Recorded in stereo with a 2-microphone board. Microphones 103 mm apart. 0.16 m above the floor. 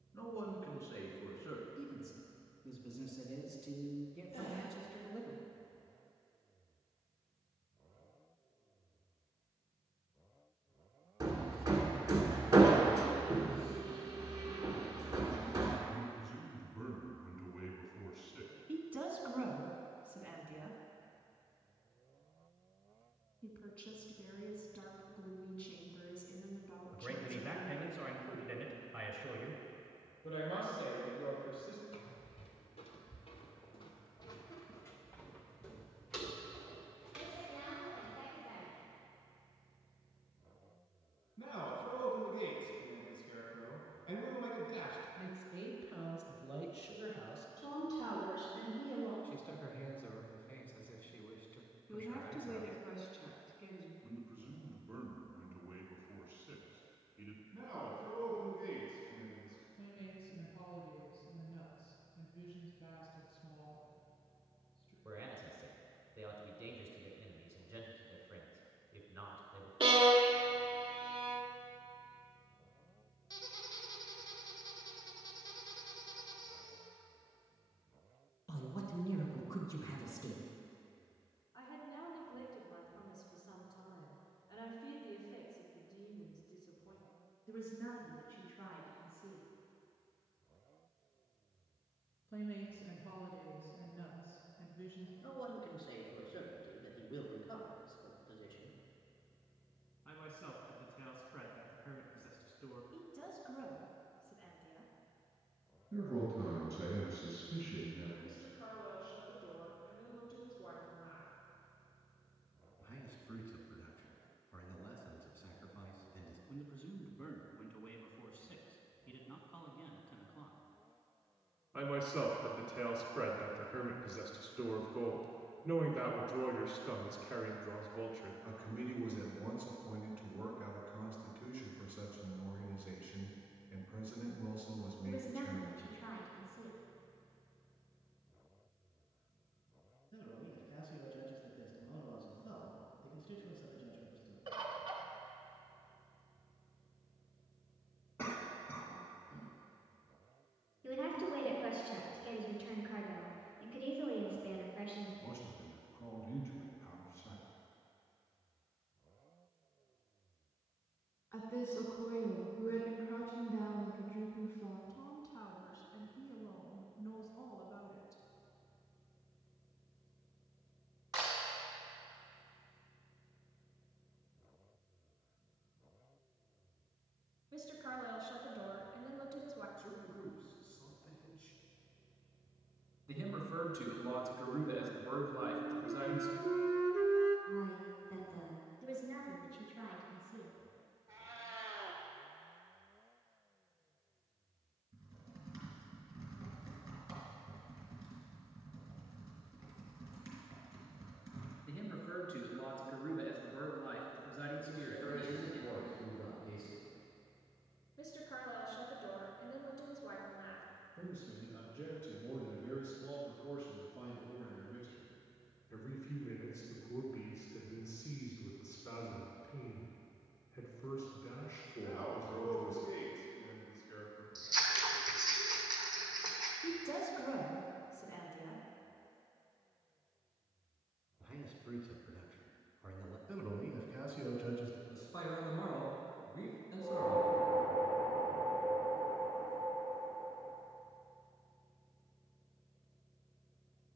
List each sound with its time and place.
0.1 s a man speaking: 30° left (ahead or behind), 1.7 m
1.8 s a man speaking: 5° left (ahead or behind), 1.8 m
4.3 s a gasp: 80° left, 3 m
11.2 s hammering: 35° right (ahead or behind), 1.1 m
15.9 s a man speaking: centre (ahead or behind), 1.6 m
18.7 s a woman speaking: 15° right (ahead or behind), 1.2 m
23.4 s a woman speaking: 10° left (ahead or behind), 1.4 m
26.9 s a man speaking: 15° right (ahead or behind), 1.3 m
30.2 s a woman speaking: 55° left (ahead or behind), 3 m
31.9 s footsteps: 80° left, 1.7 m; by 38.2 s 15° right (ahead or behind), 3 m
37.2 s a woman speaking: 60° left (ahead or behind), 2.5 m
41.4 s a man speaking: 55° left (ahead or behind), 2 m
45.2 s a woman speaking: 20° right (ahead or behind), 1.3 m
47.6 s a woman speaking: 40° left (ahead or behind), 3 m
49.2 s a man speaking: 15° left (ahead or behind), 1.1 m
51.9 s a woman speaking: centre (ahead or behind), 1.5 m
54.0 s a man speaking: 20° right (ahead or behind), 1.3 m
57.5 s a man speaking: 30° right (ahead or behind), 1.8 m
59.7 s a woman speaking: 65° left (ahead or behind), 3 m
65.0 s a man speaking: 25° right (ahead or behind), 1.3 m
69.8 s a violin: 55° right (ahead or behind), 0.7 m
73.3 s a squeak: 45° left (ahead or behind), 1.0 m
78.5 s a man speaking: 35° left (ahead or behind), 1.4 m
81.5 s a woman speaking: 45° left (ahead or behind), 1.7 m
87.5 s a woman speaking: 25° left (ahead or behind), 2.5 m
92.3 s a woman speaking: 20° left (ahead or behind), 1.8 m
95.2 s a man speaking: 45° left (ahead or behind), 1.6 m
100.0 s a man speaking: 15° left (ahead or behind), 1.2 m
102.9 s a woman speaking: 10° left (ahead or behind), 1.8 m
105.9 s a man speaking: 30° right (ahead or behind), 2 m
108.2 s a woman speaking: 45° left (ahead or behind), 1.9 m
112.8 s a man speaking: 20° left (ahead or behind), 1.3 m
116.5 s a man speaking: 15° left (ahead or behind), 1.0 m
121.7 s a man speaking: 15° right (ahead or behind), 1.1 m
128.4 s a man speaking: 20° right (ahead or behind), 1.9 m
135.1 s a woman speaking: 25° left (ahead or behind), 1.7 m
140.1 s a man speaking: 55° left (ahead or behind), 2.5 m
144.5 s a bird: 55° right (ahead or behind), 0.8 m
148.2 s a cough: 20° left (ahead or behind), 1.5 m
150.8 s a woman speaking: 15° right (ahead or behind), 2 m
155.2 s a man speaking: 25° left (ahead or behind), 1.5 m
161.3 s a woman speaking: 25° left (ahead or behind), 1.1 m
164.9 s a woman speaking: 35° left (ahead or behind), 1.6 m
171.1 s a camera shutter: 35° right (ahead or behind), 2.5 m
177.5 s a woman speaking: 40° right (ahead or behind), 1.2 m
179.8 s a man speaking: 5° left (ahead or behind), 1.3 m
183.1 s a man speaking: 30° right (ahead or behind), 1.2 m
185.4 s a flute: 25° right (ahead or behind), 0.9 m
187.5 s a woman speaking: 20° left (ahead or behind), 1.7 m
188.8 s a woman speaking: 30° right (ahead or behind), 2.5 m
191.1 s a cat meowing: 30° right (ahead or behind), 1.0 m
194.9 s typing on a keyboard: 30° right (ahead or behind), 2 m
201.7 s a man speaking: 15° left (ahead or behind), 1.4 m
204.7 s a man speaking: 40° left (ahead or behind), 2.5 m
208.0 s a woman speaking: 35° left (ahead or behind), 2 m
211.0 s a man speaking: 20° left (ahead or behind), 2.5 m
215.7 s a man speaking: 30° left (ahead or behind), 1.3 m
221.8 s a man speaking: 30° left (ahead or behind), 2 m
224.3 s scissors: 45° right (ahead or behind), 1.3 m
226.6 s a woman speaking: 25° left (ahead or behind), 1.5 m
231.2 s a man speaking: 10° right (ahead or behind), 1.2 m
233.3 s a man speaking: 15° right (ahead or behind), 1.4 m
234.9 s a man speaking: 35° left (ahead or behind), 1.9 m
236.8 s a whoosh: 35° left (ahead or behind), 2 m